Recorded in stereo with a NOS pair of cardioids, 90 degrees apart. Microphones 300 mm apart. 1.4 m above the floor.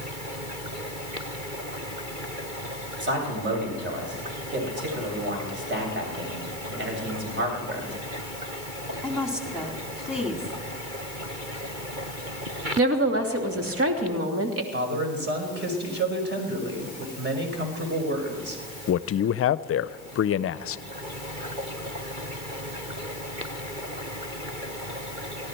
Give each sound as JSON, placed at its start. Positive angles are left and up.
{"t": 3.0, "sound": "a man speaking", "azimuth_deg": -40, "distance_m": 7.5}
{"t": 9.0, "sound": "a woman speaking", "azimuth_deg": -5, "distance_m": 4.5}
{"t": 12.8, "sound": "a woman speaking", "azimuth_deg": -50, "distance_m": 3.0}
{"t": 14.7, "sound": "a man speaking", "azimuth_deg": -35, "distance_m": 5.0}
{"t": 18.9, "sound": "a man speaking", "azimuth_deg": 50, "distance_m": 0.6}